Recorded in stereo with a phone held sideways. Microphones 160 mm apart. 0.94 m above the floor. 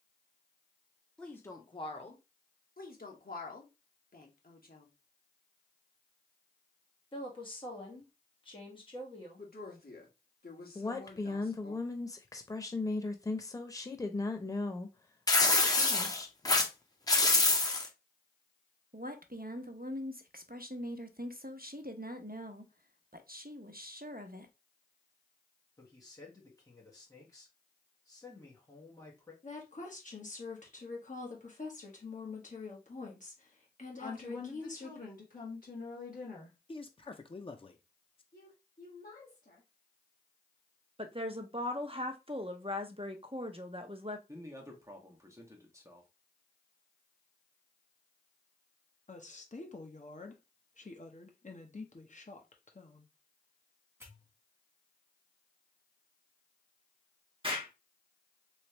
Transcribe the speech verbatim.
Please don't quarrel. Please don't quarrel, begged Ojo. Philip was sullen, James jovial. But Dorothea, there was someone What beyond the woman's expression made her think so, she did not know. Gosh. What beyond the woman's expression made her think so, she did not know, but she was sure of it. So he said to the king of the snakes, "Send me home, I pray." That question served to recall the professor to more material points, and after a keen the children to come to an early dinner. He is perfectly lovely. You, you monster. But there's a bottle half full of raspberry cordial that was left. Then the other problem presented itself. A stable yard, she uttered in a deeply shocked tone.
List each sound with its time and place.
1.2 s a woman speaking: 5° left (ahead or behind), 0.7 m; by 2.2 s 45° left (ahead or behind), 0.9 m
2.8 s a woman speaking: 65° left (ahead or behind), 1.1 m
7.1 s a woman speaking: 30° left (ahead or behind), 1.6 m
9.4 s a woman speaking: 75° left (ahead or behind), 1.4 m
10.8 s a woman speaking: 20° left (ahead or behind), 0.5 m
15.3 s tearing paper: 25° left (ahead or behind), 0.7 m
18.9 s a woman speaking: 65° right (ahead or behind), 0.7 m
25.8 s a man speaking: 20° left (ahead or behind), 1.5 m
29.4 s a woman speaking: 50° left (ahead or behind), 1.3 m
34.0 s a woman speaking: 60° left (ahead or behind), 1.2 m
36.7 s a man speaking: 35° left (ahead or behind), 0.5 m
38.3 s a woman speaking: 60° left (ahead or behind), 1.2 m
41.0 s a woman speaking: 35° right (ahead or behind), 0.6 m
44.3 s a man speaking: 20° right (ahead or behind), 1.1 m
49.1 s a woman speaking: 50° left (ahead or behind), 0.9 m
54.0 s a pop: 15° right (ahead or behind), 1.6 m
57.4 s an explosion: 35° right (ahead or behind), 1.1 m